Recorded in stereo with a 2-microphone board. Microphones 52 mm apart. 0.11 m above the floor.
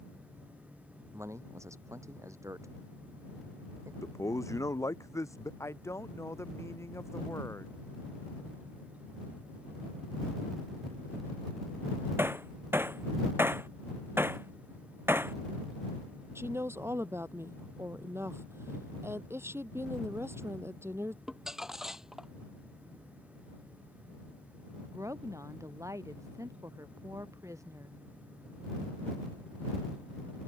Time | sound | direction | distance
1.1 | a man speaking | 65° right (ahead or behind) | ?
4.0 | a man speaking | 80° left | ?
5.6 | a woman speaking | 60° left (ahead or behind) | ?
12.2 | hammering | 50° right (ahead or behind) | ?
16.4 | a woman speaking | 55° right (ahead or behind) | ?
21.3 | crumpling | 10° right (ahead or behind) | ?
24.9 | a woman speaking | 80° right | ?